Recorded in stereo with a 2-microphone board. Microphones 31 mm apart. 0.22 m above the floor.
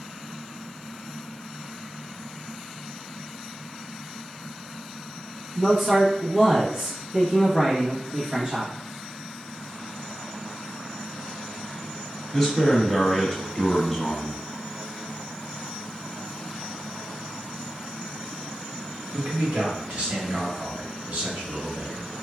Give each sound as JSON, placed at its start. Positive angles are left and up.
{"t": 5.5, "sound": "a man speaking", "side_deg": -25, "distance_m": 1.1}
{"t": 12.3, "sound": "a man speaking", "side_deg": 0, "distance_m": 1.0}
{"t": 19.1, "sound": "a man speaking", "side_deg": -60, "distance_m": 1.9}